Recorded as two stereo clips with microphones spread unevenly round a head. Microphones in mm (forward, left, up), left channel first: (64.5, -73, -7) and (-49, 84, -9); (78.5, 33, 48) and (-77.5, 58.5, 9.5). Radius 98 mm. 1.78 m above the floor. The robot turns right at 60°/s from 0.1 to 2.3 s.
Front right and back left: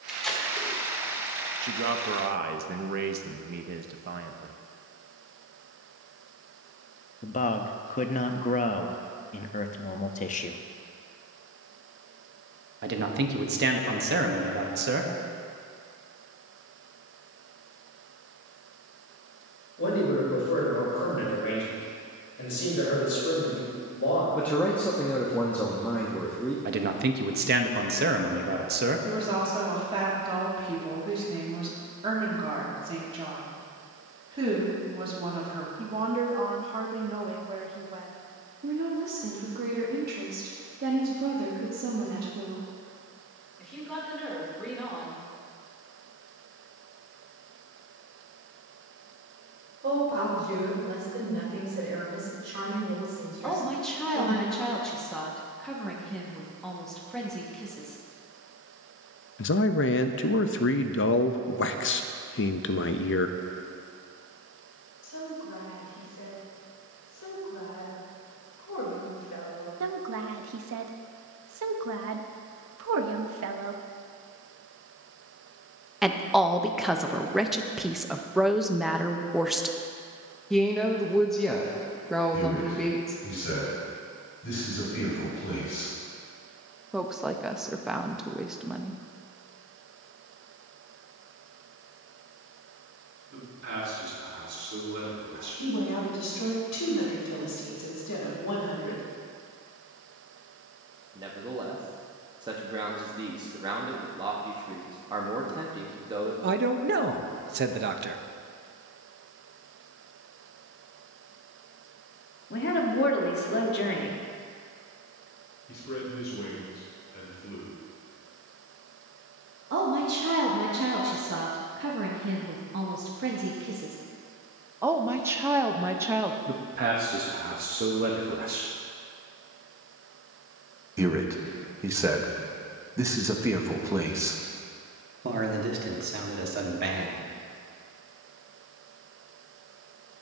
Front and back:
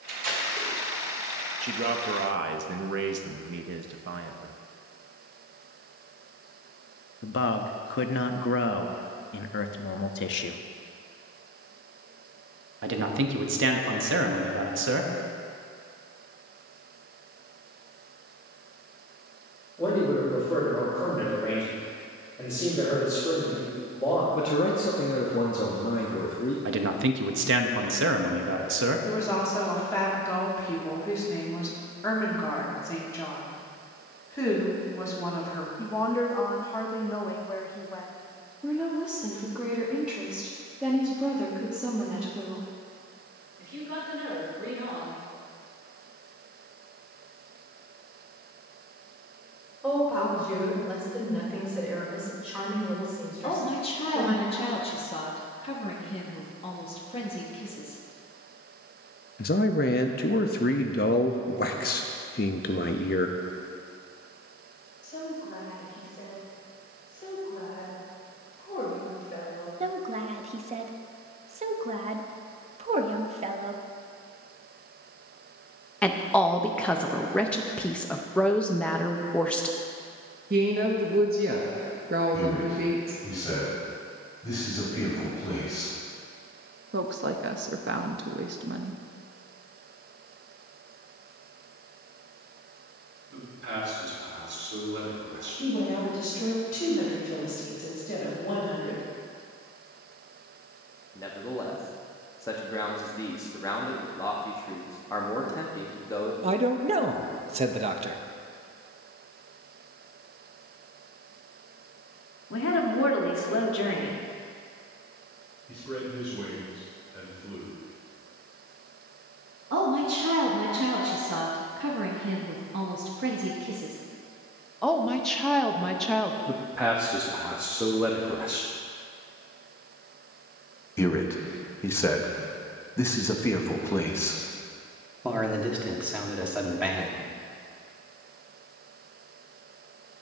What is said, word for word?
She dropped her eyes, then raised them to meet his defiantly. The bug could not grow in Earth-normal tissue. I did not think you would stand upon ceremony about it, sir. Wendy would have preferred a more permanent arrangement, and it seemed to her that Spring could be lost. But to write something out of one's own mind worth reading... I did not think you would stand upon ceremony about it, sir. There was also a fat, dull pupil whose name was Ermengarde Saint John, who was one of her... He wandered on, hardly knowing where he went. Bruno listened with greater interest than his brother could summon at will. If you've got the nerve, read on. Oh, par Dieu, less than nothing, said Aramis, charming little seamstress. Oh, my child, oh, my child, she sobbed, covering him with almost frenzied kisses. As I ran, two or three dull whacks came to my ear. So glad, he said. So glad. Poor young fellow. So glad, he said. So glad. Poor young fellow. And all because of a wretched piece of rose madder worsted. He ain't out of the woods yet, growled Lumpy Feet. He said, this is a fearful place. Folks like us are bound to waste money. The past is past, so let it rest. He went out and destroyed two hundred Philistines instead of one hundred. Nevertheless, such grounds as these, surrounded with lofty trees, are more tempting to those... I don't know, said the doctor. We had a mortally slow journey. He spread his wings and flew. Oh, my child, my child, she sobbed, covering him with almost frenzied kisses. Oh, my child, my child. The past is past, so let it rest. Hear it, he said. This is a fearful place. Far in the distance sounded a sudden bang.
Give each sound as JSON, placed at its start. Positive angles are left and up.
{"t": 0.1, "sound": "tape being pulled", "azimuth_deg": -150, "distance_m": 1.7}
{"t": 1.6, "sound": "a man speaking", "azimuth_deg": 120, "distance_m": 0.7}
{"t": 7.2, "sound": "a man speaking", "azimuth_deg": 0, "distance_m": 0.6}
{"t": 12.8, "sound": "a man speaking", "azimuth_deg": 165, "distance_m": 0.9}
{"t": 19.8, "sound": "a man speaking", "azimuth_deg": -90, "distance_m": 3.5}
{"t": 24.4, "sound": "a man speaking", "azimuth_deg": 30, "distance_m": 0.8}
{"t": 26.6, "sound": "a man speaking", "azimuth_deg": 165, "distance_m": 0.7}
{"t": 29.0, "sound": "a woman speaking", "azimuth_deg": 60, "distance_m": 1.9}
{"t": 35.8, "sound": "a woman speaking", "azimuth_deg": 65, "distance_m": 1.0}
{"t": 38.6, "sound": "a woman speaking", "azimuth_deg": 80, "distance_m": 1.1}
{"t": 43.6, "sound": "a woman speaking", "azimuth_deg": -140, "distance_m": 2.5}
{"t": 49.8, "sound": "a woman speaking", "azimuth_deg": 85, "distance_m": 3.0}
{"t": 53.4, "sound": "a woman speaking", "azimuth_deg": 35, "distance_m": 1.3}
{"t": 59.4, "sound": "a man speaking", "azimuth_deg": -35, "distance_m": 0.5}
{"t": 65.0, "sound": "a woman speaking", "azimuth_deg": -60, "distance_m": 3.0}
{"t": 69.8, "sound": "a woman speaking", "azimuth_deg": 115, "distance_m": 0.8}
{"t": 76.0, "sound": "a woman speaking", "azimuth_deg": 35, "distance_m": 0.6}
{"t": 80.5, "sound": "a woman speaking", "azimuth_deg": -140, "distance_m": 0.6}
{"t": 82.3, "sound": "a man speaking", "azimuth_deg": -85, "distance_m": 4.0}
{"t": 86.9, "sound": "a woman speaking", "azimuth_deg": -145, "distance_m": 0.6}
{"t": 93.3, "sound": "a man speaking", "azimuth_deg": 160, "distance_m": 3.5}
{"t": 95.6, "sound": "a woman speaking", "azimuth_deg": -60, "distance_m": 2.5}
{"t": 101.2, "sound": "a man speaking", "azimuth_deg": 55, "distance_m": 1.1}
{"t": 106.4, "sound": "a man speaking", "azimuth_deg": 115, "distance_m": 0.6}
{"t": 112.5, "sound": "a woman speaking", "azimuth_deg": -10, "distance_m": 1.1}
{"t": 115.7, "sound": "a man speaking", "azimuth_deg": -100, "distance_m": 1.7}
{"t": 119.7, "sound": "a woman speaking", "azimuth_deg": 155, "distance_m": 1.0}
{"t": 124.8, "sound": "a woman speaking", "azimuth_deg": 55, "distance_m": 0.6}
{"t": 126.5, "sound": "a man speaking", "azimuth_deg": 80, "distance_m": 0.8}
{"t": 131.0, "sound": "a man speaking", "azimuth_deg": 50, "distance_m": 0.9}
{"t": 135.2, "sound": "a man speaking", "azimuth_deg": 85, "distance_m": 1.4}